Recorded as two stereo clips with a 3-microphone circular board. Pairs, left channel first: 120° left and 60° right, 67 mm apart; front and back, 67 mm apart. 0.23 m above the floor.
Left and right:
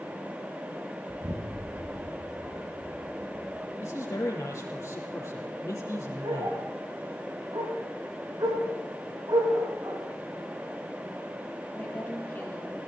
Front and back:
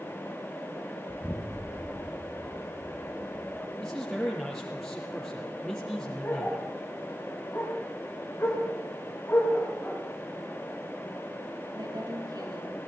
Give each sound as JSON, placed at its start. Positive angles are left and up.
{"t": 1.1, "sound": "an explosion", "azimuth_deg": -55, "distance_m": 3.0}
{"t": 3.8, "sound": "a man speaking", "azimuth_deg": 75, "distance_m": 4.0}
{"t": 6.2, "sound": "a dog barking", "azimuth_deg": -65, "distance_m": 9.0}
{"t": 11.7, "sound": "a woman speaking", "azimuth_deg": -175, "distance_m": 7.0}